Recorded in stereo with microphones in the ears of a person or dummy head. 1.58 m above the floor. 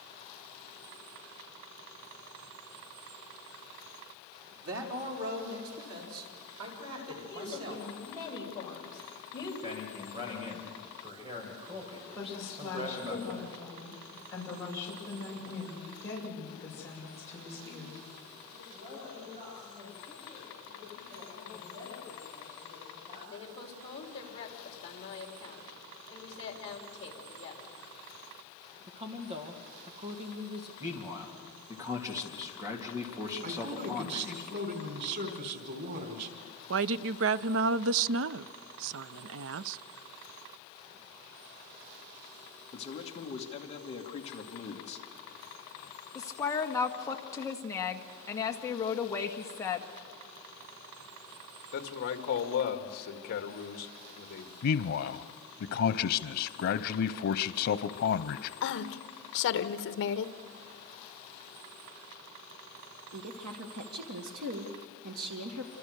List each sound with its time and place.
4.6 s a man speaking: 85° right, 4 m
7.3 s a woman speaking: 25° left (ahead or behind), 6 m
9.6 s a man speaking: 30° right (ahead or behind), 6 m
12.2 s a woman speaking: 15° left (ahead or behind), 7 m
18.5 s a woman speaking: 40° right (ahead or behind), 9 m
23.3 s a woman speaking: 35° left (ahead or behind), 4.5 m
28.9 s a woman speaking: 30° right (ahead or behind), 2 m
30.8 s a man speaking: 15° right (ahead or behind), 2.5 m
33.4 s a man speaking: 55° right (ahead or behind), 4 m
36.7 s a woman speaking: 65° right (ahead or behind), 0.5 m
42.7 s a man speaking: 30° left (ahead or behind), 2.5 m
46.1 s a woman speaking: 20° left (ahead or behind), 1.8 m
51.7 s a man speaking: 60° left (ahead or behind), 2 m
54.6 s a man speaking: 60° left (ahead or behind), 0.9 m
58.6 s a woman speaking: 70° left (ahead or behind), 1.3 m
63.1 s a woman speaking: 85° right, 1.7 m